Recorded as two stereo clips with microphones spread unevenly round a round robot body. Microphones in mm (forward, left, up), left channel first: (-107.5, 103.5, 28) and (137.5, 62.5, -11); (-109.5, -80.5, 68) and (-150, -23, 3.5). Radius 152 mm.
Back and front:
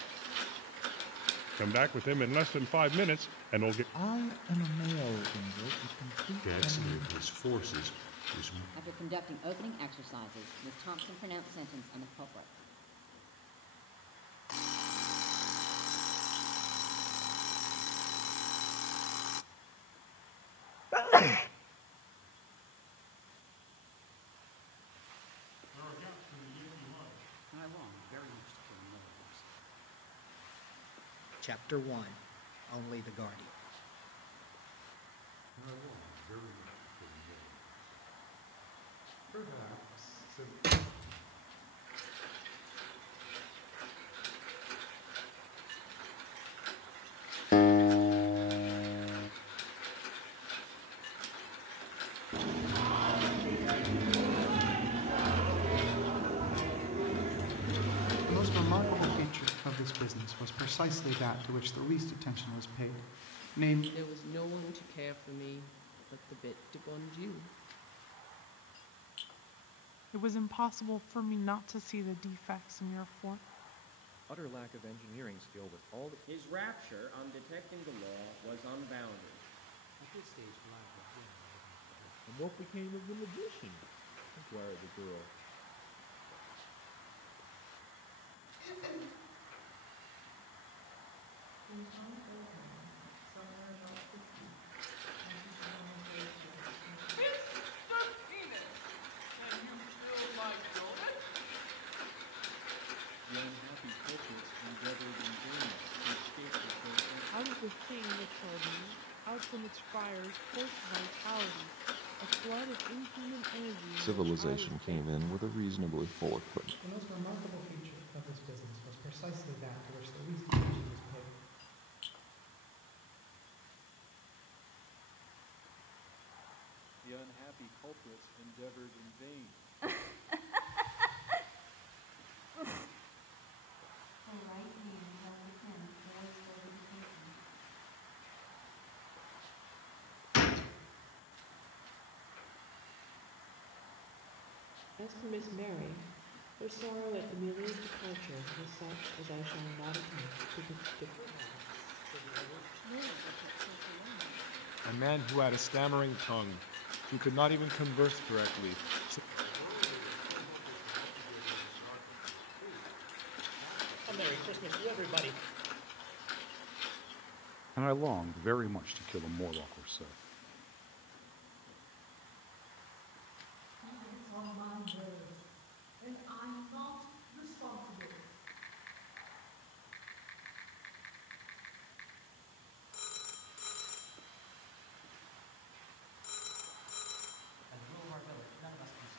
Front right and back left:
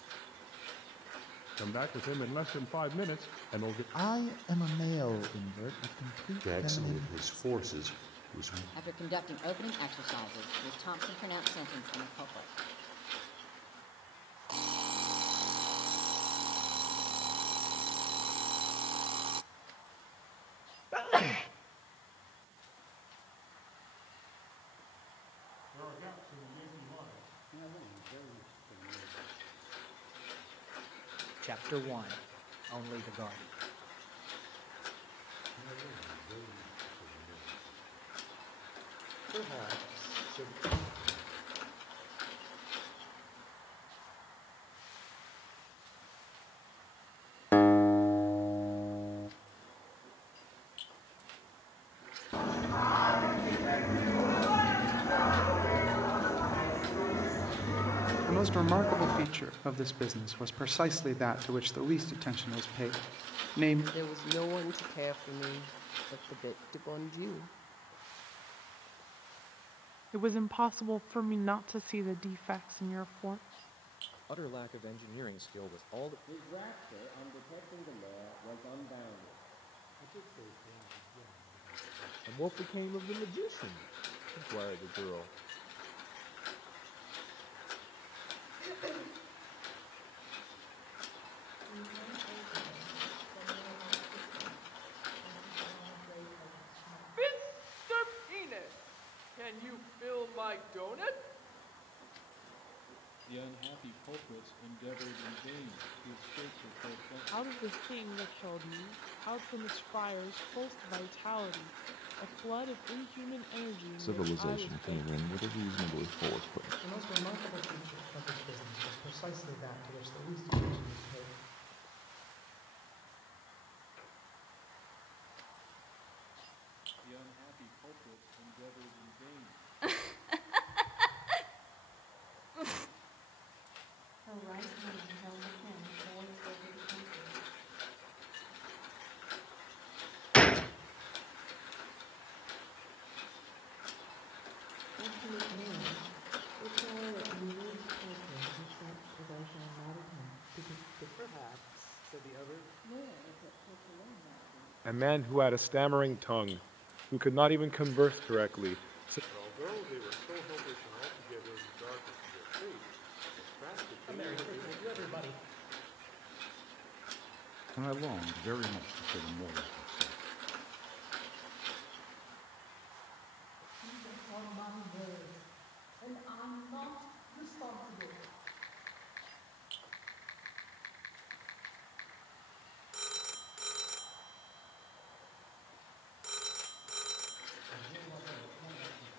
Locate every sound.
1.6 s a man speaking: 25° left, 0.5 m
3.9 s a man speaking: 125° right, 1.0 m
6.4 s a man speaking: 145° left, 2 m
8.8 s a woman speaking: 80° right, 1.5 m
14.5 s an alarm clock: 165° left, 0.5 m
20.9 s a sneeze: 85° left, 0.5 m
25.7 s a man speaking: 150° left, 7.5 m
27.5 s a man speaking: 15° right, 2 m
31.4 s a man speaking: 130° left, 1.2 m
35.6 s a man speaking: 10° left, 3.5 m
39.3 s a man speaking: 135° right, 4.5 m
40.6 s a door slam: 35° left, 1.3 m
47.5 s a guitar: 140° left, 0.9 m
52.3 s singing: 80° right, 0.9 m
58.3 s a man speaking: 160° right, 1.9 m
63.9 s a woman speaking: 135° right, 1.2 m
70.1 s a woman speaking: straight behind, 0.5 m
74.3 s a man speaking: 100° right, 0.8 m
76.3 s a man speaking: 15° left, 1.8 m
80.0 s a man speaking: straight ahead, 2 m
82.3 s a man speaking: 120° right, 0.8 m
88.6 s throat clearing: 175° right, 3 m
91.7 s a woman speaking: 60° right, 5 m
97.2 s a shout: straight behind, 4 m
103.3 s a man speaking: 50° right, 1.7 m
107.3 s a woman speaking: 70° right, 0.6 m
114.0 s a man speaking: 5° right, 0.7 m
116.8 s a man speaking: 75° right, 4 m
120.5 s a door slam: 55° right, 4 m
127.0 s a man speaking: 90° left, 2 m
129.8 s a giggle: 100° right, 0.8 m
134.3 s a woman speaking: 170° right, 6.5 m
140.3 s a gunshot: 145° right, 0.9 m
145.0 s a woman speaking: 55° left, 2.5 m
151.2 s a man speaking: 120° right, 3 m
152.8 s a woman speaking: 15° left, 2 m
154.8 s a man speaking: 175° left, 0.6 m
159.3 s a man speaking: straight behind, 3 m
164.1 s a man speaking: 55° left, 3 m
167.8 s a man speaking: 70° left, 0.8 m
173.8 s a woman speaking: 65° right, 6 m
178.0 s typing on a keyboard: 100° right, 8 m
182.9 s a phone ringing: 150° right, 1.7 m
187.7 s a man speaking: 10° right, 5 m